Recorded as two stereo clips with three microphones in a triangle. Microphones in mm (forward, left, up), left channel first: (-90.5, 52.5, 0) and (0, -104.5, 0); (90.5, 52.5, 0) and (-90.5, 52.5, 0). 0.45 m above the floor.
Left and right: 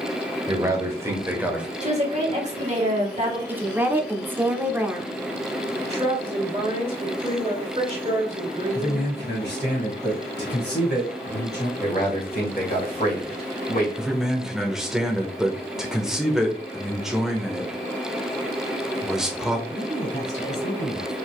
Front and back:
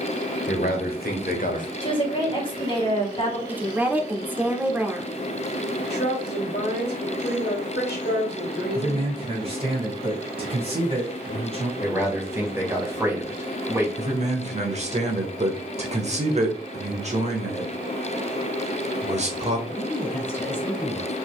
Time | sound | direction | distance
0.5 | a man speaking | 5° left | 1.7 m
1.8 | a woman speaking | 45° right | 1.7 m
3.5 | a woman speaking | 120° right | 0.7 m
5.9 | a woman speaking | 10° right | 1.9 m
8.7 | a man speaking | 125° left | 2.5 m
11.8 | a man speaking | 105° left | 2 m
14.0 | a man speaking | 145° right | 1.2 m
19.7 | a woman speaking | 75° left | 2 m